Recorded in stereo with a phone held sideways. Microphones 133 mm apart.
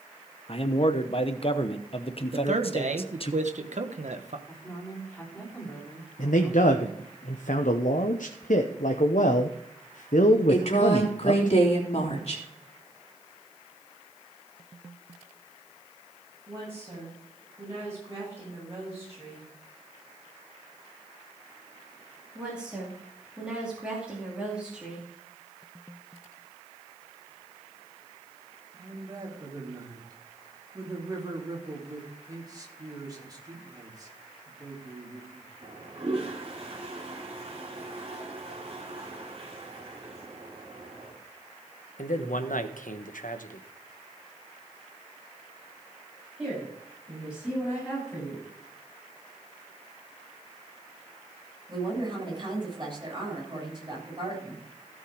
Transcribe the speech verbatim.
I am ordered by the government of the Confederate States. The third day, to twisted coconut fire. And they dug and found a large pit like a well filled with a dry, gray day in March. Once, sir, when I was grafting a rose tree. Once, sir, when I was grafting a rose tree. I'm back of the night, where the river rippled with pink spears and streetlights. And then one night came the tragedy. Here, you may see what I have for you. We wonder how many kinds of flesh there are, according to Doctor Barton.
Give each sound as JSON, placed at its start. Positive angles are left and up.
{"t": 0.5, "sound": "a man speaking", "side_deg": 45, "distance_m": 1.0}
{"t": 2.3, "sound": "a man speaking", "side_deg": -65, "distance_m": 1.2}
{"t": 4.5, "sound": "a woman speaking", "side_deg": 10, "distance_m": 4.5}
{"t": 6.2, "sound": "a man speaking", "side_deg": 75, "distance_m": 0.8}
{"t": 10.5, "sound": "a woman speaking", "side_deg": 55, "distance_m": 3.0}
{"t": 16.5, "sound": "a woman speaking", "side_deg": -20, "distance_m": 7.0}
{"t": 22.4, "sound": "a woman speaking", "side_deg": -10, "distance_m": 2.5}
{"t": 28.7, "sound": "a man speaking", "side_deg": -30, "distance_m": 3.5}
{"t": 35.6, "sound": "a toilet flushing", "side_deg": -50, "distance_m": 2.5}
{"t": 42.0, "sound": "a man speaking", "side_deg": 85, "distance_m": 1.1}
{"t": 46.4, "sound": "a woman speaking", "side_deg": -5, "distance_m": 7.5}
{"t": 51.7, "sound": "a woman speaking", "side_deg": -30, "distance_m": 7.0}